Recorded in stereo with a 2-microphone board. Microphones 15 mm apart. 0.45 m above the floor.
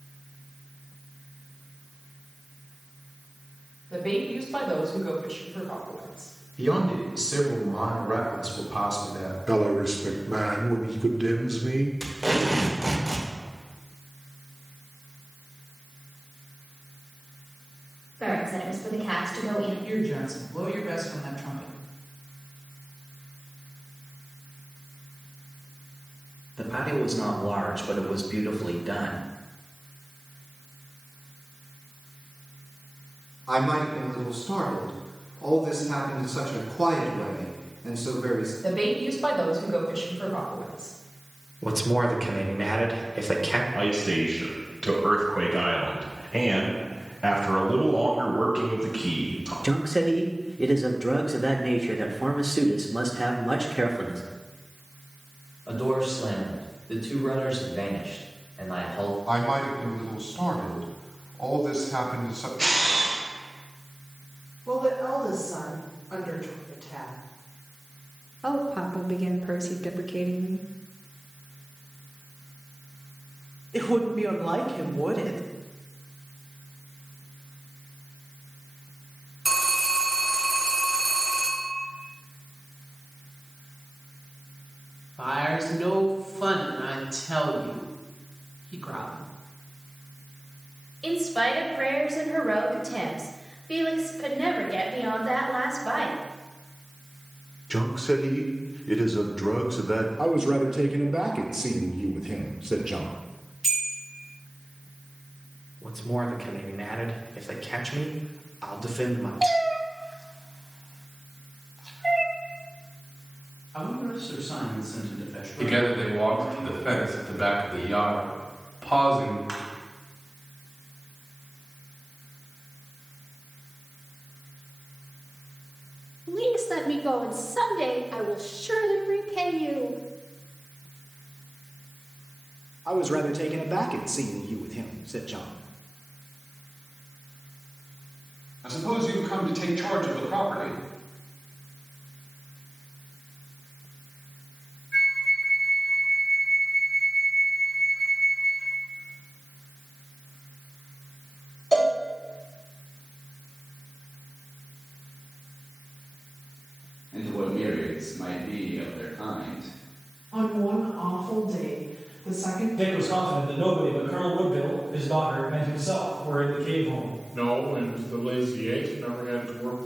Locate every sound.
3.9 s a woman speaking: 65° left (ahead or behind), 3 m
6.6 s a man speaking: 55° right (ahead or behind), 2 m
9.5 s a man speaking: 15° right (ahead or behind), 0.9 m
12.0 s tape being pulled: 20° left (ahead or behind), 1.8 m
18.2 s a woman speaking: 50° right (ahead or behind), 2 m
19.8 s a woman speaking: 45° left (ahead or behind), 3.5 m
26.6 s a man speaking: 25° right (ahead or behind), 1.5 m
33.5 s a man speaking: 5° left (ahead or behind), 3.5 m
38.6 s a woman speaking: 65° left (ahead or behind), 2.5 m
41.6 s a man speaking: 5° left (ahead or behind), 1.3 m
43.8 s a man speaking: 65° right (ahead or behind), 1.8 m
49.6 s a man speaking: 15° right (ahead or behind), 0.7 m
55.7 s a man speaking: 55° left (ahead or behind), 2.5 m
59.3 s a man speaking: 55° right (ahead or behind), 3 m
62.6 s a camera shutter: 55° left (ahead or behind), 2.5 m
64.7 s a woman speaking: 70° left (ahead or behind), 4 m
68.4 s a woman speaking: 15° right (ahead or behind), 0.8 m
73.7 s a woman speaking: 35° right (ahead or behind), 1.0 m
79.5 s a phone ringing: 20° left (ahead or behind), 3 m
85.2 s a woman speaking: 45° right (ahead or behind), 1.4 m
91.0 s a woman speaking: 10° left (ahead or behind), 1.6 m
97.7 s a man speaking: 35° left (ahead or behind), 1.0 m
100.2 s a man speaking: 30° right (ahead or behind), 0.9 m
103.6 s a bell: 15° left (ahead or behind), 3.5 m
105.8 s a man speaking: 15° left (ahead or behind), 1.3 m
109.4 s a cat meowing: centre (ahead or behind), 0.7 m
113.7 s a man speaking: 60° left (ahead or behind), 2.5 m
115.6 s a man speaking: 25° left (ahead or behind), 3 m
119.5 s crushing: 80° left, 2 m
126.3 s a woman speaking: 25° left (ahead or behind), 0.8 m
132.9 s a man speaking: 40° right (ahead or behind), 0.9 m
138.6 s a man speaking: 55° right (ahead or behind), 2 m
144.9 s a flute: 40° left (ahead or behind), 2 m
151.7 s a cowbell: 65° left (ahead or behind), 3 m
157.1 s a man speaking: 70° left (ahead or behind), 2 m
160.3 s a woman speaking: 60° left (ahead or behind), 3.5 m
162.8 s a man speaking: 65° left (ahead or behind), 3 m
167.3 s a man speaking: 50° left (ahead or behind), 1.8 m